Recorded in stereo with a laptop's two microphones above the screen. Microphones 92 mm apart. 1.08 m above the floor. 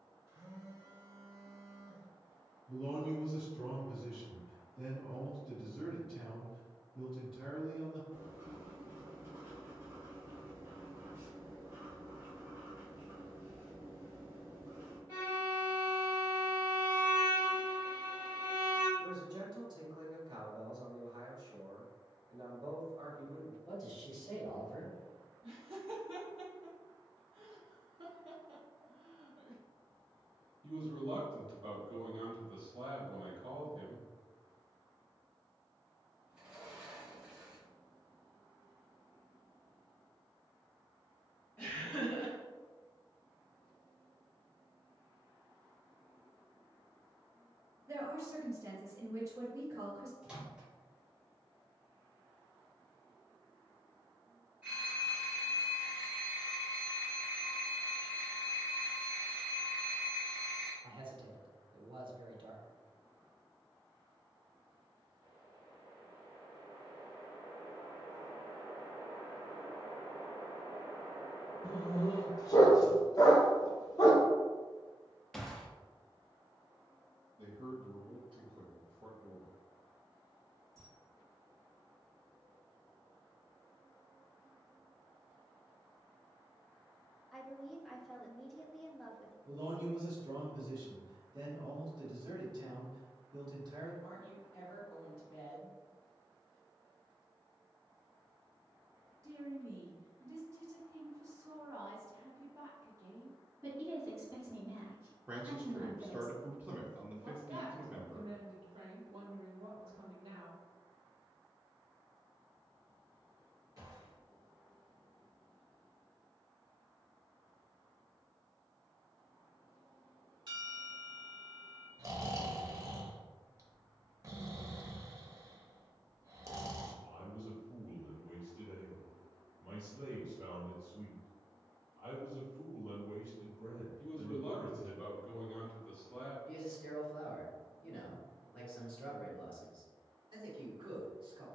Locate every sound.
0.3 s a phone buzzing: 30° right (ahead or behind), 1.0 m
2.7 s a man speaking: centre (ahead or behind), 0.9 m
8.1 s writing: 30° right (ahead or behind), 0.9 m
15.1 s a violin: 25° right (ahead or behind), 1.9 m
19.0 s a man speaking: 50° right (ahead or behind), 1.0 m
23.6 s a man speaking: 5° left (ahead or behind), 1.4 m
25.4 s laughter: 70° right (ahead or behind), 0.8 m
30.6 s a man speaking: 70° right (ahead or behind), 1.4 m
36.3 s a sliding door: 10° right (ahead or behind), 1.0 m
41.6 s laughter: 15° left (ahead or behind), 1.9 m
47.9 s a woman speaking: 35° right (ahead or behind), 1.0 m
50.2 s a microwave: 10° right (ahead or behind), 0.9 m
54.6 s a phone ringing: 15° right (ahead or behind), 1.7 m
60.8 s a man speaking: 60° right (ahead or behind), 0.7 m
65.2 s a whoosh: 60° right (ahead or behind), 1.6 m
71.6 s a dog barking: 40° left (ahead or behind), 0.6 m
75.3 s a gunshot: 5° left (ahead or behind), 0.5 m
77.4 s a man speaking: 60° right (ahead or behind), 1.0 m
80.8 s a camera shutter: 35° right (ahead or behind), 1.2 m
87.3 s a woman speaking: 5° left (ahead or behind), 0.5 m
89.5 s a man speaking: 50° right (ahead or behind), 1.3 m
94.0 s a woman speaking: 30° left (ahead or behind), 0.6 m
99.2 s a woman speaking: 35° right (ahead or behind), 0.8 m
103.6 s a woman speaking: 35° right (ahead or behind), 1.6 m
105.3 s a man speaking: 20° right (ahead or behind), 0.5 m
107.2 s a woman speaking: 75° right (ahead or behind), 1.0 m
113.8 s a gunshot: 40° right (ahead or behind), 1.1 m
120.5 s a bell: 55° right (ahead or behind), 1.0 m
122.0 s snoring: 35° right (ahead or behind), 0.6 m
127.0 s a man speaking: 20° right (ahead or behind), 1.9 m
134.0 s a man speaking: 15° left (ahead or behind), 0.8 m
136.5 s a man speaking: 15° left (ahead or behind), 1.1 m
140.3 s a man speaking: 65° right (ahead or behind), 1.3 m